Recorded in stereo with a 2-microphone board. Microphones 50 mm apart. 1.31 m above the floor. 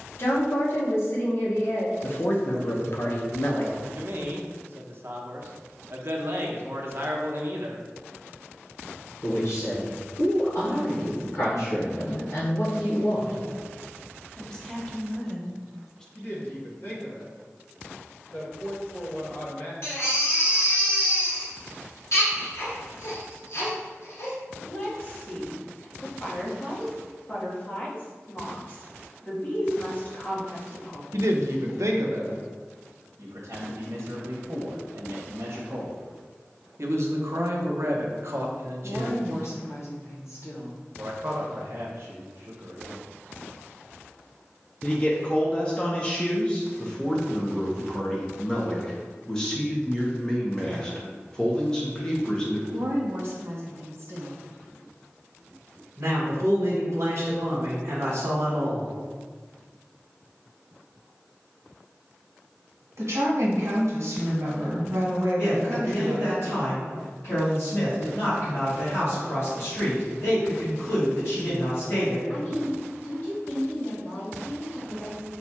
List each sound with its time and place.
0.2 s a woman speaking: 50° left (ahead or behind), 1.2 m
2.0 s a man speaking: 45° left (ahead or behind), 0.6 m
4.0 s a man speaking: 50° right (ahead or behind), 0.7 m
9.2 s a man speaking: 70° left (ahead or behind), 1.2 m
14.4 s a woman speaking: 10° left (ahead or behind), 0.8 m
16.1 s a woman speaking: 40° left (ahead or behind), 1.3 m
19.8 s a baby crying: 55° left (ahead or behind), 1.2 m
24.7 s a woman speaking: 35° left (ahead or behind), 1.4 m
31.1 s a woman speaking: 85° right, 0.6 m
33.2 s a man speaking: 85° right, 0.9 m
36.8 s a man speaking: 65° right (ahead or behind), 0.7 m
38.8 s a woman speaking: 65° left (ahead or behind), 1.3 m
41.0 s a man speaking: 60° right (ahead or behind), 0.8 m
44.8 s a man speaking: 20° left (ahead or behind), 0.5 m
46.8 s a man speaking: 15° left (ahead or behind), 0.8 m
52.7 s a woman speaking: 65° right (ahead or behind), 0.5 m
56.0 s a man speaking: 80° right, 1.2 m
63.0 s a woman speaking: 70° right (ahead or behind), 1.3 m
65.4 s a man speaking: 45° left (ahead or behind), 1.9 m
72.3 s a woman speaking: 40° left (ahead or behind), 1.7 m